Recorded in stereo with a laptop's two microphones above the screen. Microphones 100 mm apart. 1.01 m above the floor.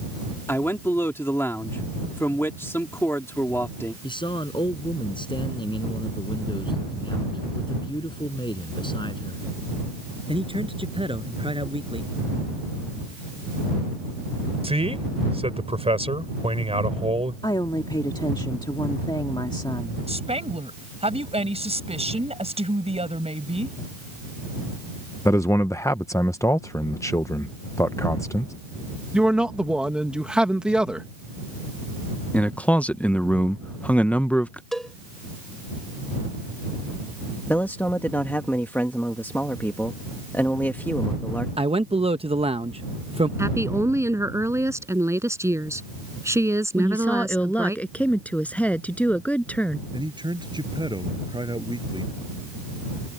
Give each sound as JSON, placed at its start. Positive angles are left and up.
{"t": 0.5, "sound": "a man speaking", "side_deg": 25}
{"t": 4.0, "sound": "a man speaking", "side_deg": 50}
{"t": 10.3, "sound": "a man speaking", "side_deg": -60}
{"t": 14.6, "sound": "a man speaking", "side_deg": -75}
{"t": 17.4, "sound": "a woman speaking", "side_deg": 45}
{"t": 20.1, "sound": "a woman speaking", "side_deg": -90}
{"t": 25.2, "sound": "a man speaking", "side_deg": 30}
{"t": 29.1, "sound": "a man speaking", "side_deg": -10}
{"t": 32.3, "sound": "a man speaking", "side_deg": 15}
{"t": 34.7, "sound": "a cowbell", "side_deg": 5}
{"t": 37.5, "sound": "a man speaking", "side_deg": 20}
{"t": 41.6, "sound": "a man speaking", "side_deg": -70}
{"t": 43.4, "sound": "a woman speaking", "side_deg": -25}
{"t": 46.8, "sound": "a woman speaking", "side_deg": 15}
{"t": 49.9, "sound": "a man speaking", "side_deg": -45}